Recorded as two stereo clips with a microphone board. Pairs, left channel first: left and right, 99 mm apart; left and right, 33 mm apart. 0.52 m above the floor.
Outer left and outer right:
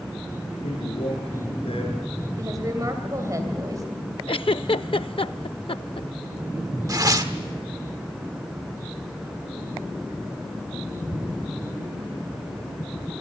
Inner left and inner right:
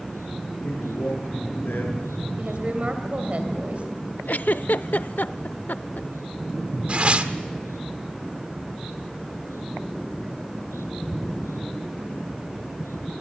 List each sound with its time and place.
0.6 s a man speaking: 75° left (ahead or behind), 8 m
2.4 s a woman speaking: 35° right (ahead or behind), 2.5 m
4.3 s a giggle: 65° left (ahead or behind), 0.5 m
6.9 s tearing paper: 40° right (ahead or behind), 1.5 m